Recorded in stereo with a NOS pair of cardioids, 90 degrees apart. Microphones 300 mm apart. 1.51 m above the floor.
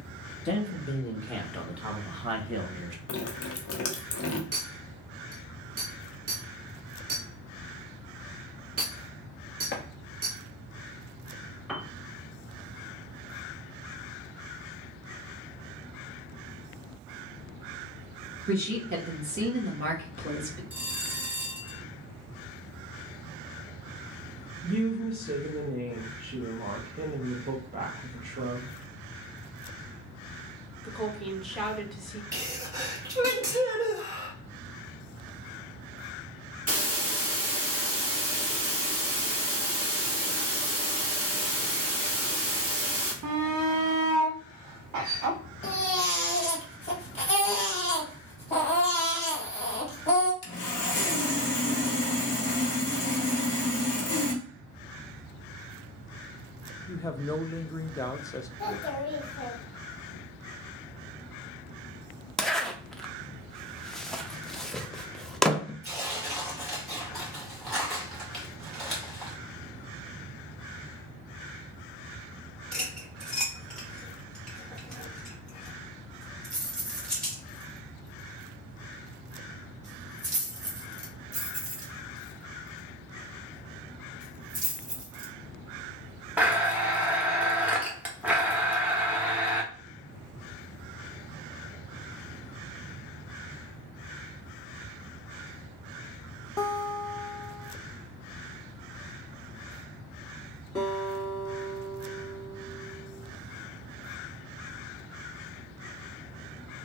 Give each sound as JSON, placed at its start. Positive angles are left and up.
{"t": 0.5, "sound": "a man speaking", "azimuth_deg": 20, "distance_m": 1.8}
{"t": 3.1, "sound": "dripping", "azimuth_deg": 55, "distance_m": 0.8}
{"t": 4.5, "sound": "a clink", "azimuth_deg": -30, "distance_m": 2.0}
{"t": 9.7, "sound": "chopping", "azimuth_deg": 40, "distance_m": 0.8}
{"t": 11.7, "sound": "a piano", "azimuth_deg": 0, "distance_m": 0.7}
{"t": 18.5, "sound": "a woman speaking", "azimuth_deg": -30, "distance_m": 1.9}
{"t": 20.7, "sound": "a bell", "azimuth_deg": -5, "distance_m": 0.8}
{"t": 24.6, "sound": "a woman speaking", "azimuth_deg": -30, "distance_m": 1.1}
{"t": 30.8, "sound": "a woman speaking", "azimuth_deg": 0, "distance_m": 1.3}
{"t": 32.3, "sound": "a sneeze", "azimuth_deg": -10, "distance_m": 1.8}
{"t": 36.7, "sound": "a hiss", "azimuth_deg": -30, "distance_m": 2.0}
{"t": 43.2, "sound": "a shout", "azimuth_deg": -70, "distance_m": 0.6}
{"t": 45.6, "sound": "a baby crying", "azimuth_deg": 20, "distance_m": 1.6}
{"t": 50.4, "sound": "sawing", "azimuth_deg": 55, "distance_m": 1.1}
{"t": 56.9, "sound": "a woman speaking", "azimuth_deg": 10, "distance_m": 0.5}
{"t": 58.6, "sound": "a child speaking", "azimuth_deg": 15, "distance_m": 1.8}
{"t": 62.4, "sound": "a zipper", "azimuth_deg": 0, "distance_m": 0.5}
{"t": 65.8, "sound": "tearing paper", "azimuth_deg": 0, "distance_m": 1.9}
{"t": 72.7, "sound": "cutlery clinking", "azimuth_deg": 5, "distance_m": 1.8}
{"t": 76.5, "sound": "keys jangling", "azimuth_deg": -25, "distance_m": 1.2}
{"t": 81.3, "sound": "keys jangling", "azimuth_deg": -25, "distance_m": 1.4}
{"t": 86.4, "sound": "a blender", "azimuth_deg": -5, "distance_m": 1.0}
{"t": 96.6, "sound": "a guitar", "azimuth_deg": 10, "distance_m": 0.6}
{"t": 100.8, "sound": "a guitar", "azimuth_deg": 15, "distance_m": 2.0}